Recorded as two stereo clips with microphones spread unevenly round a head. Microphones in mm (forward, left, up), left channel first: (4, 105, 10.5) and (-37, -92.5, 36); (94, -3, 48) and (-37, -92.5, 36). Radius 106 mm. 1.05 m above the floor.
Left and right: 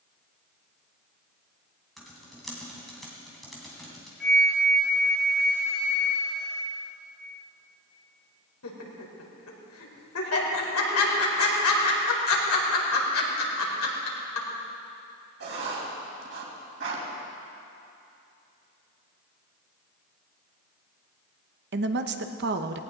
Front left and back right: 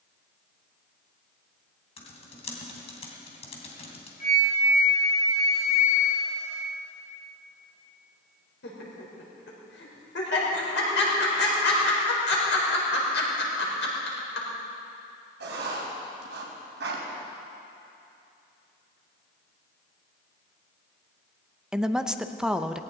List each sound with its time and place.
2.0 s typing on a keyboard: 15° right, 2.5 m
4.2 s a flute: 10° right, 3 m
8.6 s laughter: 60° left, 4.5 m
15.4 s writing: 135° right, 3 m
21.7 s a woman speaking: 60° right, 0.9 m